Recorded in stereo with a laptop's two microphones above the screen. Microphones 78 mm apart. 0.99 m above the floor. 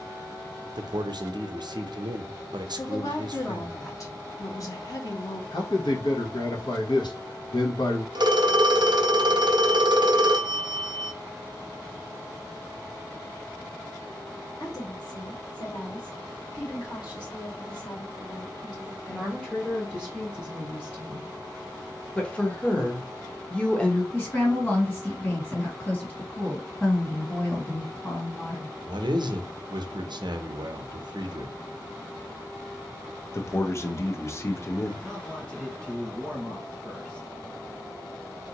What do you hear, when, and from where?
0.8 s a man speaking: 65° right (ahead or behind), 0.5 m
2.8 s a woman speaking: 45° left (ahead or behind), 1.4 m
5.5 s a man speaking: 70° left (ahead or behind), 1.0 m
8.2 s a phone ringing: 70° right (ahead or behind), 0.6 m
14.6 s a woman speaking: 60° left (ahead or behind), 2 m
19.1 s a woman speaking: 15° left (ahead or behind), 0.9 m
22.1 s a woman speaking: 15° left (ahead or behind), 0.8 m
24.1 s a woman speaking: 30° left (ahead or behind), 1.7 m
28.9 s a man speaking: 75° right (ahead or behind), 0.6 m
33.3 s a man speaking: 35° left (ahead or behind), 0.5 m
35.0 s a man speaking: 10° left (ahead or behind), 1.8 m